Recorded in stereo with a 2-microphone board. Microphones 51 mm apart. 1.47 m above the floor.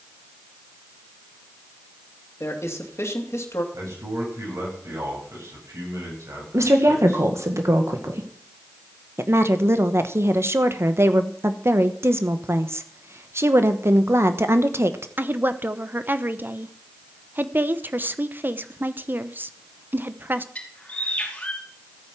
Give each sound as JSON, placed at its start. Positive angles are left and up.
{"t": 2.4, "sound": "a man speaking", "side_deg": 60, "distance_m": 2.5}
{"t": 3.7, "sound": "a man speaking", "side_deg": -85, "distance_m": 8.0}
{"t": 6.5, "sound": "a woman speaking", "side_deg": -70, "distance_m": 1.7}
{"t": 9.2, "sound": "a woman speaking", "side_deg": -55, "distance_m": 1.0}
{"t": 15.2, "sound": "a woman speaking", "side_deg": -40, "distance_m": 0.8}
{"t": 20.6, "sound": "a bird", "side_deg": 25, "distance_m": 3.5}